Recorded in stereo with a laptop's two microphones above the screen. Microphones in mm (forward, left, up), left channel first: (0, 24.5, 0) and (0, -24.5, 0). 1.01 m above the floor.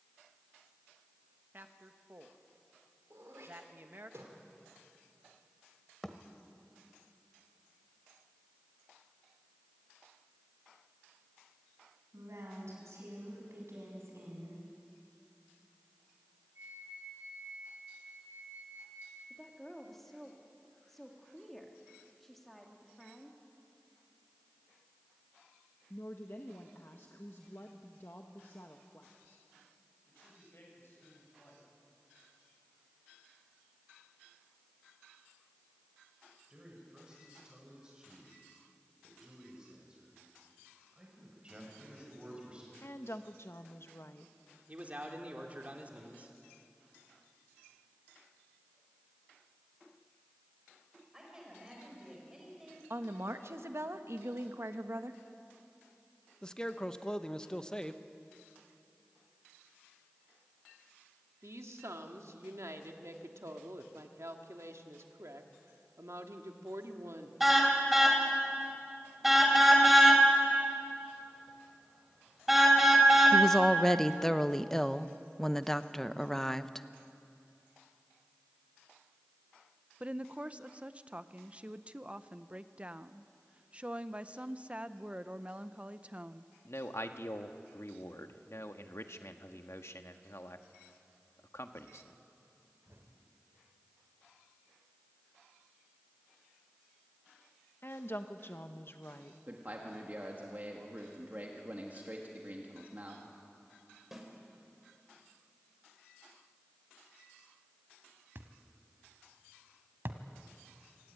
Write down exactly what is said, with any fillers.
Chapter four. That the American... Round two begins in... That girl was so, so queer, she sighed with a frown. Nor did anyone ask whose blood bedaubed the saddle flaps. You make it seem funny. Harry pressed his tongue in his cheek, but Julius answered, I think Jeff finished the words were... And Uncle John was right. He was out in the orchard on his knees. I can't imagine doing anything... On the march, Isabella? Eagerly inquired her brother. The Scarecrow's clothing is still safe. These sums, united, make a total, if my calculation is correct, amounting to forty-one. He was already thoroughly ill when the doctor arrived. But in the course of such talking, she would too often break down, showing by some sad word or melancholy tone no ideal reward, no enrichment of emotion and intellect accompanies them. And Uncle John was right. Good five hundred yards away, Ruth and Drake running straight to the green tunnel's mouth.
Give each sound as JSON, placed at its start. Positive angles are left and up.
{"t": 1.5, "sound": "a man speaking", "side_deg": -45, "distance_m": 1.2}
{"t": 3.1, "sound": "throat clearing", "side_deg": -70, "distance_m": 3.0}
{"t": 6.0, "sound": "a thud", "side_deg": 10, "distance_m": 1.1}
{"t": 12.1, "sound": "a woman speaking", "side_deg": -75, "distance_m": 6.5}
{"t": 16.6, "sound": "a flute", "side_deg": -55, "distance_m": 7.5}
{"t": 19.3, "sound": "a woman speaking", "side_deg": 5, "distance_m": 2.0}
{"t": 25.9, "sound": "a woman speaking", "side_deg": 55, "distance_m": 1.4}
{"t": 30.0, "sound": "a man speaking", "side_deg": 55, "distance_m": 7.0}
{"t": 36.5, "sound": "a man speaking", "side_deg": -15, "distance_m": 5.5}
{"t": 41.4, "sound": "a man speaking", "side_deg": -20, "distance_m": 5.0}
{"t": 42.8, "sound": "a woman speaking", "side_deg": 65, "distance_m": 1.0}
{"t": 44.7, "sound": "a man speaking", "side_deg": -35, "distance_m": 3.5}
{"t": 51.1, "sound": "a woman speaking", "side_deg": -15, "distance_m": 5.5}
{"t": 52.9, "sound": "a woman speaking", "side_deg": -65, "distance_m": 1.3}
{"t": 56.4, "sound": "a man speaking", "side_deg": 15, "distance_m": 1.1}
{"t": 61.4, "sound": "a woman speaking", "side_deg": -85, "distance_m": 1.7}
{"t": 67.4, "sound": "a car horn", "side_deg": -5, "distance_m": 2.5}
{"t": 73.3, "sound": "a woman speaking", "side_deg": 10, "distance_m": 0.8}
{"t": 80.0, "sound": "a woman speaking", "side_deg": -25, "distance_m": 0.6}
{"t": 86.7, "sound": "a man speaking", "side_deg": 70, "distance_m": 1.4}
{"t": 92.9, "sound": "an explosion", "side_deg": -65, "distance_m": 1.8}
{"t": 97.8, "sound": "a woman speaking", "side_deg": 55, "distance_m": 1.2}
{"t": 99.5, "sound": "a man speaking", "side_deg": -40, "distance_m": 1.7}
{"t": 104.1, "sound": "a snare drum", "side_deg": -5, "distance_m": 5.0}
{"t": 108.3, "sound": "a thud", "side_deg": -55, "distance_m": 1.5}